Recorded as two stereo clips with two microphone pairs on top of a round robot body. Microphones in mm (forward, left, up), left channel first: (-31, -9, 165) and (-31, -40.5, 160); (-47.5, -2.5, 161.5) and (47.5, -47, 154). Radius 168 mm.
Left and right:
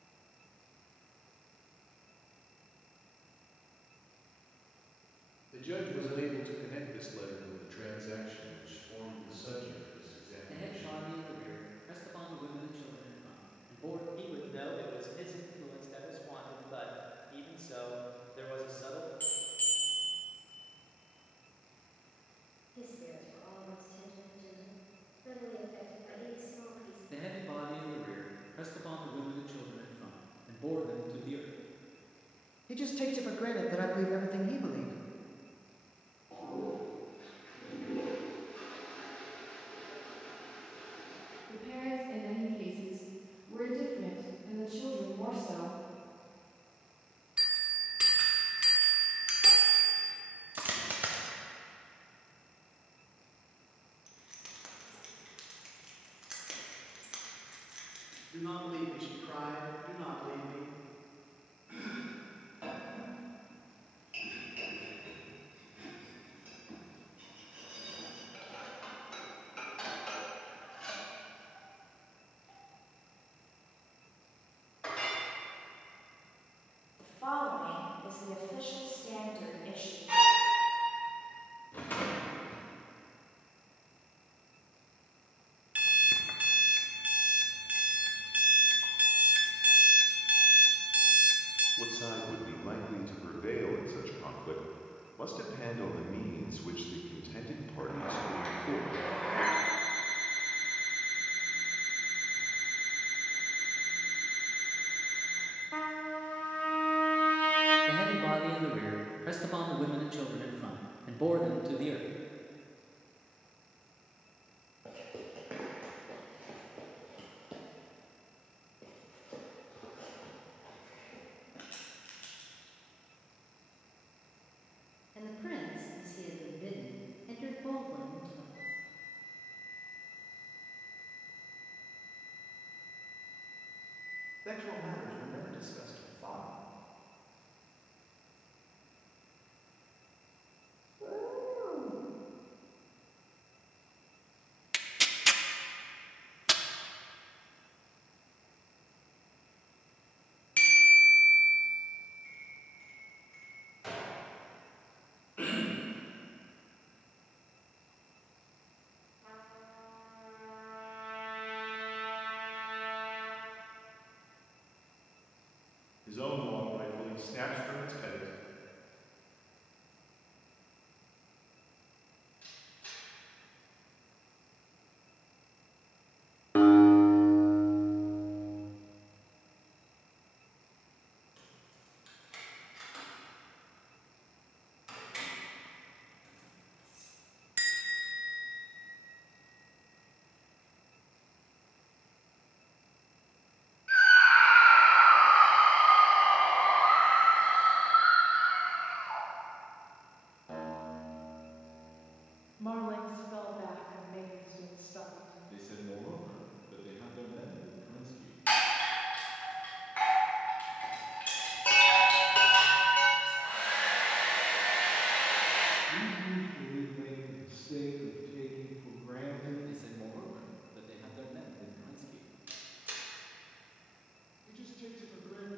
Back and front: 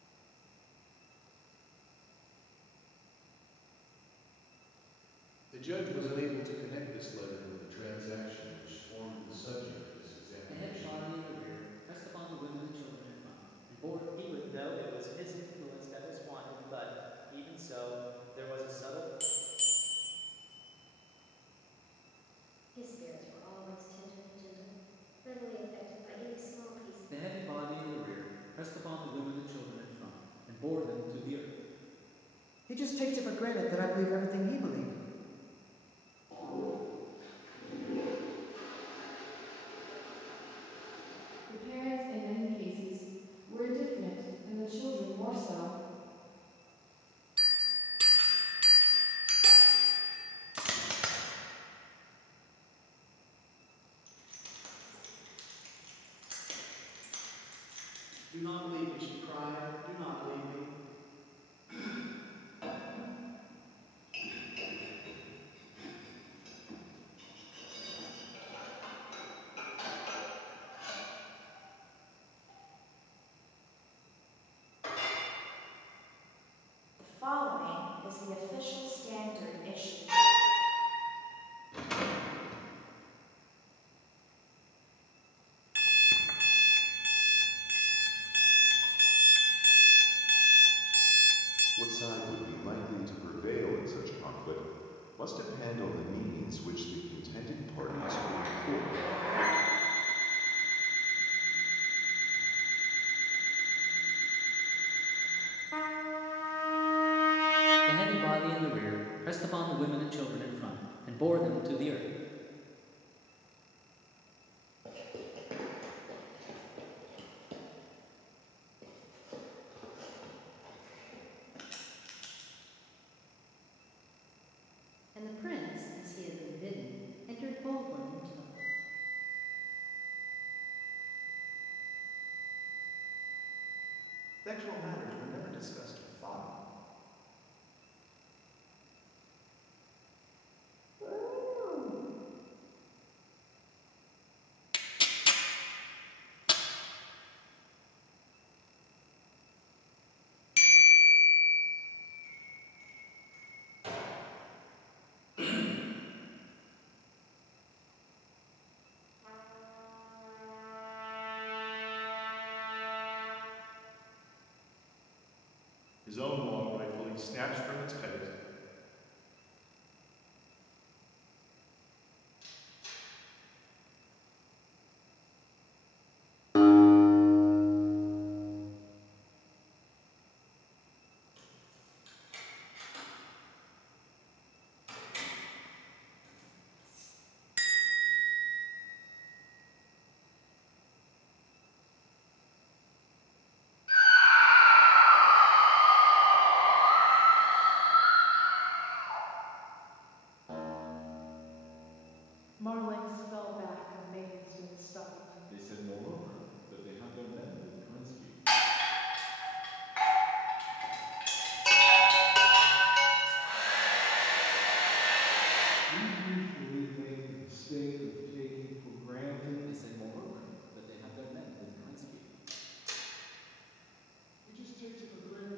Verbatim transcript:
The judge was unable to connect this letter with the transaction which formed the subject of this The head examination. guardian of the rear pressed upon the women and children in front, and bore He would know it was his influence that was wanted, but, even so, there was a subtle His spirits were always tender and gentle, readily affected by any small piece of The head and body of the rear pressed upon the women and children in front, and bore them to the earth. He just takes it for granted that I believe everything he believed. The parents, in many cases, were indifferent, and the children more so. Do not believe me, she cried. Do not believe me. The following is the official standard issued. What side would be likely to prevail in such conflict must depend on the means which the contending parties will employ. The head and body in the rear pressed upon the women and children in front, and bore them to the earth. And the prince, as he had been bidden, entered boldly into the Sexual matters were never discussed or thought on. His own law rightfully snatched from its pegs. Marlanx fell back, amazed and stunned. They said moreover that they had their men with Kerensky. We usually make the mistake of taking for granted. They said moreover that they had their men with Kerensky. He just takes it for granted.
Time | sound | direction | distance
5.5 | a man speaking | 65° left | 1.7 m
10.5 | a man speaking | 25° right | 1.1 m
14.2 | a man speaking | 35° left | 1.4 m
19.2 | a bell | 70° left | 1.0 m
22.8 | a woman speaking | 75° left | 2 m
27.1 | a man speaking | 5° left | 1.0 m
32.7 | a man speaking | 100° left | 1.1 m
36.3 | a toilet flushing | 120° left | 1.8 m
41.5 | a woman speaking | 15° right | 2 m
47.4 | a bell | 45° right | 1.3 m
50.5 | a dropped coin | 105° right | 0.7 m
54.1 | keys jangling | 30° right | 1.4 m
58.3 | a man speaking | 25° right | 1.8 m
61.7 | chopping | 105° right | 2.5 m
68.3 | dishes clattering | 160° left | 2.0 m
74.8 | a clink | 150° left | 2 m
77.0 | a woman speaking | 45° left | 1.9 m
80.1 | a violin | 105° right | 2.5 m
81.7 | a rattle | 70° left | 0.7 m
85.8 | an alarm clock | 90° right | 0.8 m
91.8 | a man speaking | 115° left | 1.1 m
97.8 | a zipper | 35° left | 2 m
99.4 | an alarm clock | 145° left | 2.5 m
105.7 | a trumpet | 90° left | 0.9 m
107.9 | a man speaking | 105° right | 1.0 m
114.8 | footsteps | 70° right | 1.7 m
121.6 | a crack | 70° left | 0.5 m
125.2 | a woman speaking | 45° left | 1.1 m
128.5 | a flute | 100° left | 1.9 m
134.4 | a man speaking | 115° right | 2 m
141.0 | a cat meowing | 85° right | 1.3 m
144.7 | tearing paper | 170° right | 0.5 m
150.6 | a bell | 130° left | 1.0 m
152.2 | a microwave | 155° left | 2 m
153.8 | a gunshot | 5° right | 1.7 m
155.4 | throat clearing | 110° left | 1.9 m
159.2 | a trumpet | 85° right | 2.5 m
166.1 | a man speaking | 70° left | 1.4 m
172.4 | a camera shutter | 120° left | 2.5 m
176.6 | a guitar | 95° left | 0.6 m
181.4 | keys jangling | 20° right | 1.7 m
187.6 | a bell | 100° right | 0.7 m
193.9 | a scream | 130° left | 1.6 m
200.5 | a guitar | 25° left | 1.2 m
202.6 | a woman speaking | 85° left | 1.6 m
205.5 | a man speaking | 15° left | 1.2 m
208.5 | a chime | 80° left | 2.5 m
211.7 | a chime | 65° left | 0.8 m
213.3 | a hair dryer | 75° left | 2.5 m
215.9 | a man speaking | 90° left | 1.7 m
219.7 | a man speaking | 70° right | 1.4 m
222.5 | a camera shutter | 85° right | 1.2 m
224.5 | a man speaking | 155° left | 2 m